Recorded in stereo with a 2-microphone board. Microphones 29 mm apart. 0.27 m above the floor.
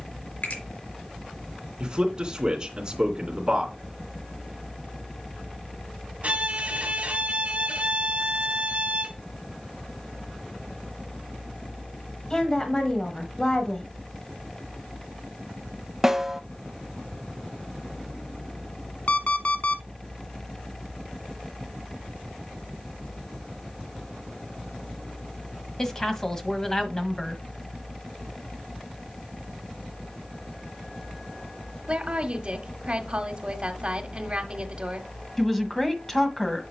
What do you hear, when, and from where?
0.4 s a finger snap: 75° left (ahead or behind), 4 m
1.8 s a man speaking: 25° right (ahead or behind), 2.5 m
6.2 s a violin: 50° right (ahead or behind), 2.5 m
12.3 s a woman speaking: 25° left (ahead or behind), 1.4 m
16.0 s a snare drum: 10° right (ahead or behind), 0.6 m
19.1 s an alarm clock: 60° left (ahead or behind), 1.0 m
25.8 s a woman speaking: 20° left (ahead or behind), 1.3 m
31.9 s a woman speaking: 40° right (ahead or behind), 1.3 m
35.4 s a woman speaking: 10° left (ahead or behind), 1.7 m